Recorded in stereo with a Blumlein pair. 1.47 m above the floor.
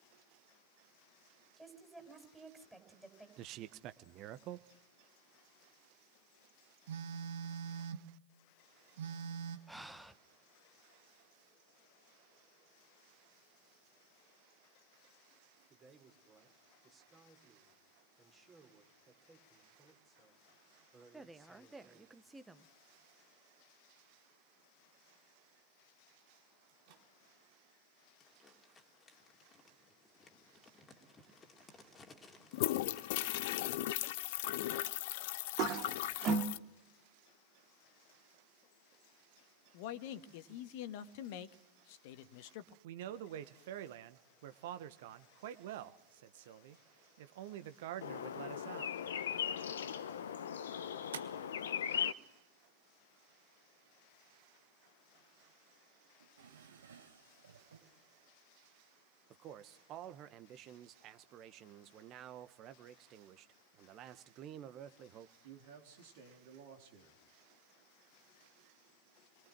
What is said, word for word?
Just as it must be expected to think. Does she expect a miracle? The day was bright, the sky blue, and Sherwood had taken upon itself. There they are, there, you can see them. White ink is easy enough to make, stated Mister P We know the way to Fairyland, where Father's gone, quite well, said Sylvie. If only the gardener would let us out. Of course, all her ambitions, aspirations were now forever extinguished, and the last gleam of earthly hope. You have sustained a loss here.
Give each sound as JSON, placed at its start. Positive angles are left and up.
{"t": 1.6, "sound": "a woman speaking", "azimuth_deg": -5, "distance_m": 6.5}
{"t": 3.4, "sound": "a man speaking", "azimuth_deg": -35, "distance_m": 1.1}
{"t": 6.9, "sound": "a phone buzzing", "azimuth_deg": -55, "distance_m": 1.6}
{"t": 9.7, "sound": "breathing", "azimuth_deg": 0, "distance_m": 0.9}
{"t": 15.7, "sound": "a man speaking", "azimuth_deg": -20, "distance_m": 6.0}
{"t": 21.1, "sound": "a woman speaking", "azimuth_deg": -5, "distance_m": 1.4}
{"t": 26.7, "sound": "a microwave", "azimuth_deg": -45, "distance_m": 3.5}
{"t": 28.2, "sound": "crumpling", "azimuth_deg": 15, "distance_m": 3.0}
{"t": 32.5, "sound": "a toilet flushing", "azimuth_deg": 50, "distance_m": 0.6}
{"t": 35.6, "sound": "a toilet flushing", "azimuth_deg": -40, "distance_m": 2.5}
{"t": 39.7, "sound": "a man speaking", "azimuth_deg": 50, "distance_m": 1.5}
{"t": 42.8, "sound": "a man speaking", "azimuth_deg": -55, "distance_m": 1.4}
{"t": 48.0, "sound": "a bird", "azimuth_deg": 60, "distance_m": 1.0}
{"t": 51.1, "sound": "tapping", "azimuth_deg": -65, "distance_m": 1.4}
{"t": 56.2, "sound": "a drawer", "azimuth_deg": -70, "distance_m": 3.5}
{"t": 59.3, "sound": "a man speaking", "azimuth_deg": -35, "distance_m": 1.5}
{"t": 65.4, "sound": "a man speaking", "azimuth_deg": -50, "distance_m": 4.0}